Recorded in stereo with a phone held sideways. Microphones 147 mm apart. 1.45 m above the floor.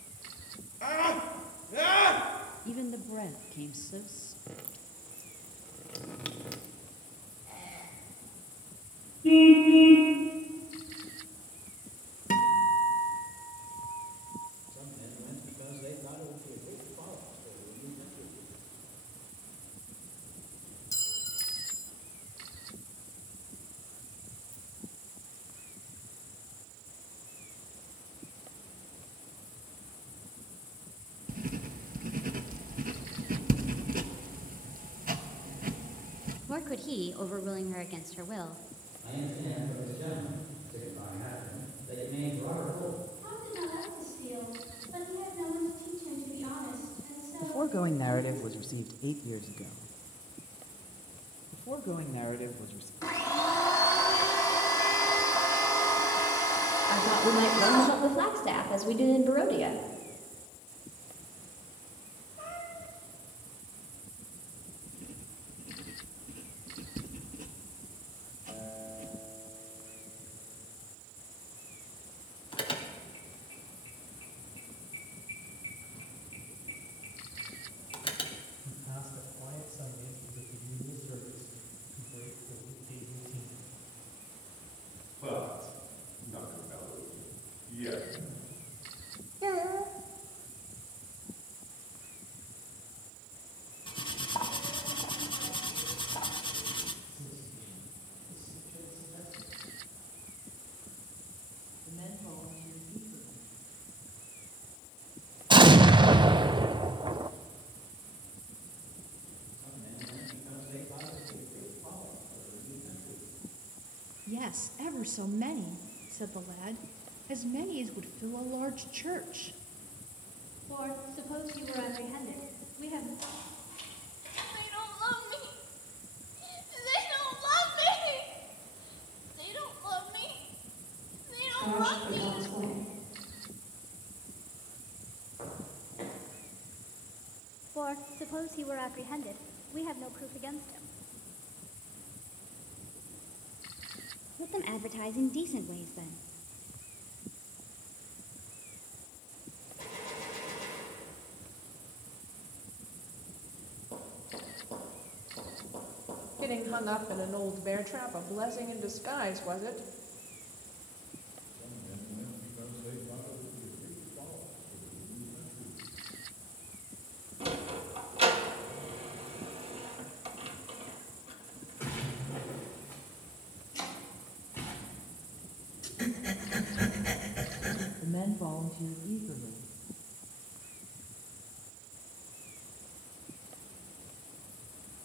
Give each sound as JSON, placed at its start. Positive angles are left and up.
{"t": 0.8, "sound": "a scream", "side_deg": 70, "distance_m": 1.7}
{"t": 2.6, "sound": "a woman speaking", "side_deg": 65, "distance_m": 0.7}
{"t": 4.5, "sound": "dripping", "side_deg": 10, "distance_m": 0.7}
{"t": 7.5, "sound": "a squeak", "side_deg": -10, "distance_m": 3.5}
{"t": 9.2, "sound": "a car horn", "side_deg": 50, "distance_m": 10.0}
{"t": 12.3, "sound": "a guitar", "side_deg": 65, "distance_m": 0.9}
{"t": 14.7, "sound": "a man speaking", "side_deg": -50, "distance_m": 4.0}
{"t": 20.9, "sound": "a clink", "side_deg": 25, "distance_m": 0.6}
{"t": 24.5, "sound": "a ringtone", "side_deg": 70, "distance_m": 8.0}
{"t": 31.3, "sound": "writing", "side_deg": -75, "distance_m": 0.8}
{"t": 36.5, "sound": "a woman speaking", "side_deg": 0, "distance_m": 0.9}
{"t": 39.0, "sound": "a man speaking", "side_deg": -40, "distance_m": 5.5}
{"t": 43.2, "sound": "a woman speaking", "side_deg": -25, "distance_m": 9.5}
{"t": 47.4, "sound": "a man speaking", "side_deg": 30, "distance_m": 0.7}
{"t": 51.5, "sound": "a man speaking", "side_deg": 45, "distance_m": 0.9}
{"t": 53.0, "sound": "a blender", "side_deg": 25, "distance_m": 1.6}
{"t": 56.9, "sound": "a woman speaking", "side_deg": 45, "distance_m": 2.5}
{"t": 62.4, "sound": "a cat meowing", "side_deg": 70, "distance_m": 5.5}
{"t": 64.9, "sound": "writing", "side_deg": -65, "distance_m": 1.3}
{"t": 68.5, "sound": "a guitar", "side_deg": 10, "distance_m": 6.5}
{"t": 72.5, "sound": "an alarm", "side_deg": 35, "distance_m": 1.6}
{"t": 78.6, "sound": "a man speaking", "side_deg": 60, "distance_m": 7.5}
{"t": 85.2, "sound": "a man speaking", "side_deg": 5, "distance_m": 9.0}
{"t": 88.1, "sound": "a whoosh", "side_deg": -15, "distance_m": 6.0}
{"t": 89.4, "sound": "a child speaking", "side_deg": -25, "distance_m": 1.2}
{"t": 93.9, "sound": "cutlery clinking", "side_deg": 35, "distance_m": 1.0}
{"t": 97.0, "sound": "a man speaking", "side_deg": 15, "distance_m": 9.0}
{"t": 101.8, "sound": "a woman speaking", "side_deg": 55, "distance_m": 3.0}
{"t": 105.5, "sound": "an explosion", "side_deg": -30, "distance_m": 0.5}
{"t": 109.6, "sound": "a man speaking", "side_deg": -15, "distance_m": 8.5}
{"t": 114.3, "sound": "a woman speaking", "side_deg": -70, "distance_m": 0.6}
{"t": 120.7, "sound": "a woman speaking", "side_deg": 70, "distance_m": 2.0}
{"t": 123.2, "sound": "knocking", "side_deg": 60, "distance_m": 3.0}
{"t": 124.5, "sound": "crying", "side_deg": 30, "distance_m": 0.9}
{"t": 131.5, "sound": "a woman speaking", "side_deg": -55, "distance_m": 5.0}
{"t": 135.4, "sound": "footsteps", "side_deg": 50, "distance_m": 7.5}
{"t": 137.8, "sound": "a woman speaking", "side_deg": 15, "distance_m": 0.7}
{"t": 144.4, "sound": "a woman speaking", "side_deg": 60, "distance_m": 0.6}
{"t": 149.8, "sound": "a gunshot", "side_deg": 70, "distance_m": 8.5}
{"t": 153.9, "sound": "tapping", "side_deg": 40, "distance_m": 5.0}
{"t": 156.4, "sound": "a woman speaking", "side_deg": -25, "distance_m": 1.3}
{"t": 161.5, "sound": "a man speaking", "side_deg": 90, "distance_m": 6.0}
{"t": 167.4, "sound": "a sliding door", "side_deg": -40, "distance_m": 1.2}
{"t": 171.8, "sound": "a splash", "side_deg": 15, "distance_m": 3.5}
{"t": 173.7, "sound": "chopping", "side_deg": 25, "distance_m": 2.5}
{"t": 176.0, "sound": "breathing", "side_deg": 5, "distance_m": 1.5}
{"t": 178.0, "sound": "a woman speaking", "side_deg": 40, "distance_m": 0.9}